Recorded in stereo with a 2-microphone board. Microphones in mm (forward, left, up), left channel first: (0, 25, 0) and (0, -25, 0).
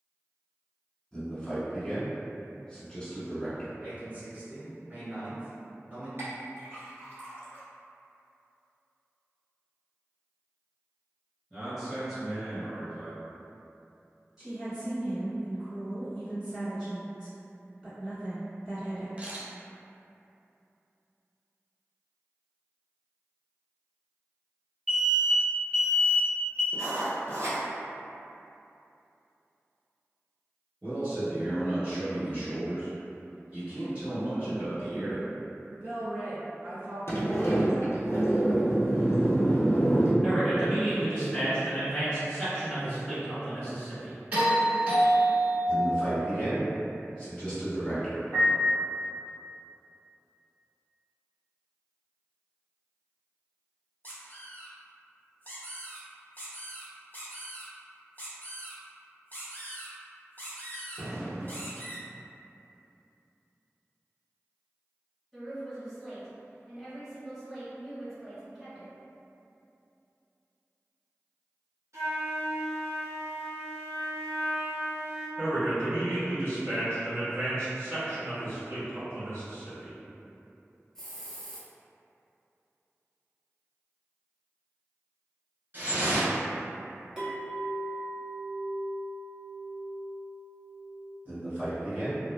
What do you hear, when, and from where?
1.1 s a man speaking: 20° left (ahead or behind), 1.1 m
3.8 s a man speaking: 35° right (ahead or behind), 1.3 m
6.2 s a clink: 50° right (ahead or behind), 1.2 m
11.5 s a man speaking: 10° right (ahead or behind), 1.6 m
14.4 s a woman speaking: 15° right (ahead or behind), 1.7 m
19.2 s a camera shutter: 25° right (ahead or behind), 0.6 m
24.9 s an alarm: 20° right (ahead or behind), 0.9 m
26.7 s writing: 65° right (ahead or behind), 1.0 m
30.8 s a man speaking: 30° right (ahead or behind), 1.7 m
35.7 s a woman speaking: 35° right (ahead or behind), 1.4 m
37.1 s a sliding door: 60° left (ahead or behind), 0.8 m
40.2 s a man speaking: 20° left (ahead or behind), 1.2 m
44.3 s a doorbell: 30° right (ahead or behind), 2.0 m
45.7 s a man speaking: 25° left (ahead or behind), 1.5 m
48.3 s a piano: 70° left (ahead or behind), 1.1 m
54.0 s a squeak: 35° left (ahead or behind), 0.6 m
61.0 s an explosion: 75° right (ahead or behind), 0.8 m
65.3 s a woman speaking: centre (ahead or behind), 1.4 m
71.9 s a flute: 75° right (ahead or behind), 1.8 m
75.4 s a man speaking: 50° right (ahead or behind), 1.8 m
81.0 s a hiss: 10° left (ahead or behind), 0.5 m
85.7 s dripping: 40° right (ahead or behind), 1.3 m
87.2 s a clink: 20° right (ahead or behind), 1.7 m
91.2 s a man speaking: 30° right (ahead or behind), 1.4 m